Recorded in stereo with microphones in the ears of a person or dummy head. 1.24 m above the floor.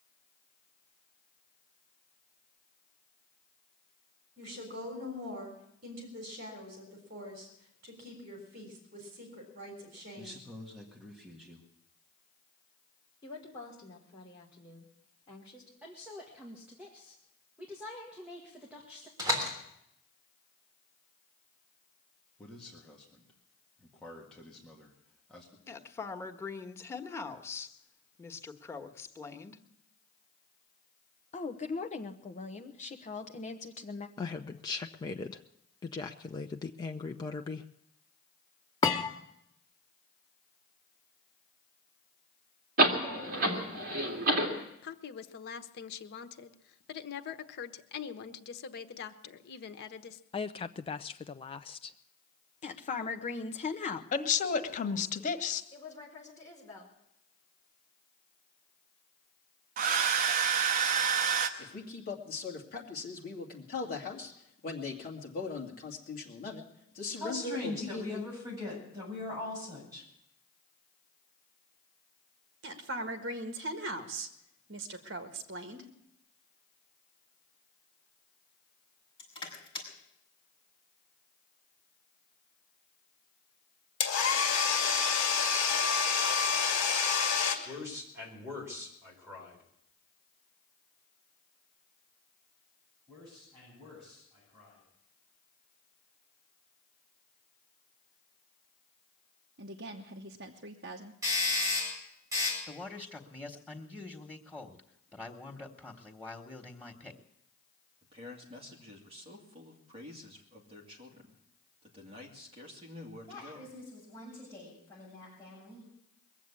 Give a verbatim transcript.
You shall go no more into the shadows of the forest to keep your feast with secret rites of shame. I suppose I could refuse you. You went to Boston that Friday afternoon, anxious to... And so it comes to this. We desire to make for the Dutch... What is her husband? Inquired Teddy's mother. As the... At Farmer Green's hen house, Mister Crow explained. Oh, good morning, Uncle William, she called in answer to the... Ma- I have been checkmated, ejaculated the angry Butterby. Poppy was the last thing she wanted, but it never occurred to anyone to disobey the doctor, even at a dis... I have kept the best for the last. At Farmer Green's hen house. And so it comes to this. It was my present to Isabel. If we keep up the sort of practices, we will compel the House, when they come to vote on the constitutional amendment, to surrender... How strange that we ever forget that we are all such. At Farmer Green's hen house, Mister Crow explained. Worse and worse, I cried. Worse and worse, I cried. And again had he spent three thousand. The water struck me as unusually cold, but I warmed up promptly while wielding my pick. The parents' messages were so full of praises of their children that the knights scarcely knew where to go. What Christmas was one to date from in that family?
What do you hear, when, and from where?
4.4 s a woman speaking: 50° right (ahead or behind), 3.5 m
10.2 s a man speaking: 5° right (ahead or behind), 1.9 m
13.2 s a woman speaking: 25° left (ahead or behind), 3 m
15.8 s a woman speaking: 10° right (ahead or behind), 1.9 m
19.2 s a door slam: 25° right (ahead or behind), 3.5 m
22.4 s a man speaking: centre (ahead or behind), 1.9 m
25.7 s a woman speaking: 15° left (ahead or behind), 1.1 m
31.3 s a woman speaking: 30° left (ahead or behind), 1.1 m
34.2 s a woman speaking: 20° left (ahead or behind), 0.5 m
38.8 s a thud: 25° left (ahead or behind), 1.1 m
42.8 s a door slam: 50° right (ahead or behind), 2 m
44.8 s a woman speaking: 60° left (ahead or behind), 1.1 m
50.3 s a woman speaking: 20° left (ahead or behind), 0.5 m
52.6 s a woman speaking: 35° left (ahead or behind), 1.0 m
54.1 s a woman speaking: 40° left (ahead or behind), 1.3 m
55.7 s a woman speaking: 15° left (ahead or behind), 5 m
59.8 s a hair dryer: 45° right (ahead or behind), 0.8 m
61.6 s a man speaking: 45° left (ahead or behind), 2.5 m
67.2 s a woman speaking: 20° right (ahead or behind), 8.5 m
72.6 s a woman speaking: 65° right (ahead or behind), 1.6 m
79.2 s crushing: 25° left (ahead or behind), 6 m
84.0 s a hair dryer: 70° left (ahead or behind), 2 m
87.7 s a man speaking: 15° right (ahead or behind), 4.5 m
93.1 s a man speaking: 25° right (ahead or behind), 9 m
99.6 s a woman speaking: 60° right (ahead or behind), 1.0 m
101.2 s a doorbell: 20° right (ahead or behind), 7.5 m
102.7 s a man speaking: 5° left (ahead or behind), 1.2 m
108.0 s a man speaking: 30° right (ahead or behind), 2.5 m
113.3 s a woman speaking: 15° left (ahead or behind), 6.5 m